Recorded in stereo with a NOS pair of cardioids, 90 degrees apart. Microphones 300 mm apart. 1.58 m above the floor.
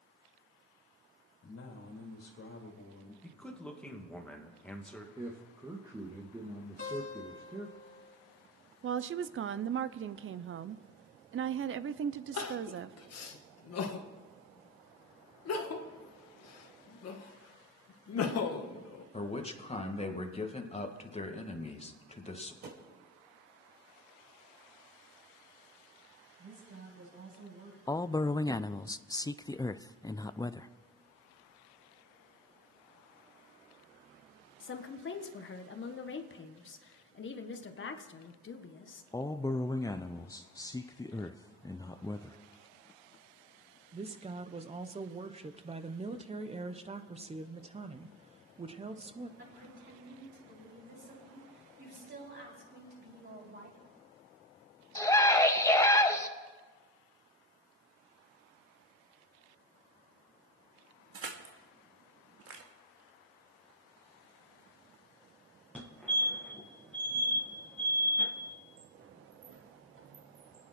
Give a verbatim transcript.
Now an indescribable and a good-looking woman answered, "If Gertrude had been on the circular staircase." While she was gone, the marketing came home, and I had everything to dispose of. No. No. No. No. For which crime they were given up to their enemies, to the... This God was also working. All burrowing animals seek the earth in hot weather. Some complaints were heard among the ratepayers, and even Mister Baxter looked dubious. All burrowing animals seek the earth in hot weather. This god was also worshipped by the military aristocracy of Mitanni, which held sway. But pretending to believe this of me, you still ask me to be your wife. Yes!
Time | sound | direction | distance
1.4 | a man speaking | 45° left | 3.5 m
3.2 | a man speaking | 5° left | 2.5 m
5.2 | a man speaking | 10° right | 1.8 m
6.8 | a guitar | 30° left | 4.5 m
8.8 | a woman speaking | 45° right | 0.7 m
12.4 | crying | 55° left | 1.6 m
19.1 | a man speaking | 20° left | 1.8 m
22.6 | a thud | 35° right | 4 m
26.4 | a woman speaking | 50° right | 7.5 m
27.9 | a man speaking | 15° left | 0.5 m
34.6 | a woman speaking | 40° left | 1.4 m
39.1 | a man speaking | 10° left | 0.7 m
43.9 | a woman speaking | 20° right | 1.1 m
49.4 | a woman speaking | 40° right | 7.5 m
55.0 | a scream | 10° left | 1.7 m
61.1 | crushing | 50° right | 1.9 m
65.8 | a fire alarm | 5° left | 2.5 m
68.8 | a sliding door | 45° right | 1.2 m